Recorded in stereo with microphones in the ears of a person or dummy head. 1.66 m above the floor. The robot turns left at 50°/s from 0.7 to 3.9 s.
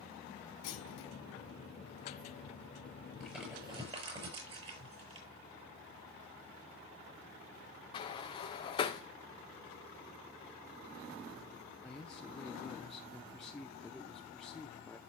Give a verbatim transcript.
I instantly arose and perceived that it was perceived by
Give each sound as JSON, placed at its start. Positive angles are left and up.
{"t": 0.6, "sound": "a clunk", "side_deg": 85, "distance_m": 1.3}
{"t": 3.2, "sound": "crumpling", "side_deg": 5, "distance_m": 6.5}
{"t": 7.9, "sound": "a sliding door", "side_deg": 25, "distance_m": 1.5}
{"t": 11.8, "sound": "a man speaking", "side_deg": 10, "distance_m": 1.1}